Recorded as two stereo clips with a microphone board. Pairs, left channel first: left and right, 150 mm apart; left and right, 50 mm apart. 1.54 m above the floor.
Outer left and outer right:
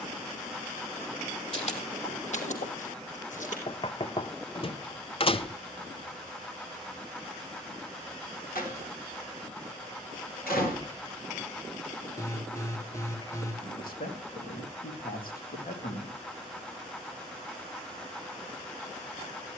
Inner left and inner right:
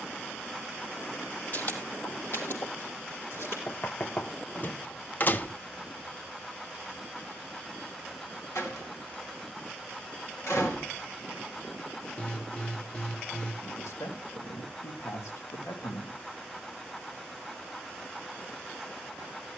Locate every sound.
1.5 s footsteps: 40° left (ahead or behind), 2.5 m; by 3.6 s 60° left (ahead or behind), 3 m
3.7 s knocking: 40° left (ahead or behind), 0.6 m
8.6 s a door slam: 75° left (ahead or behind), 2.5 m
12.2 s an alarm: 20° left (ahead or behind), 1.3 m
13.6 s a man speaking: 80° left, 2.5 m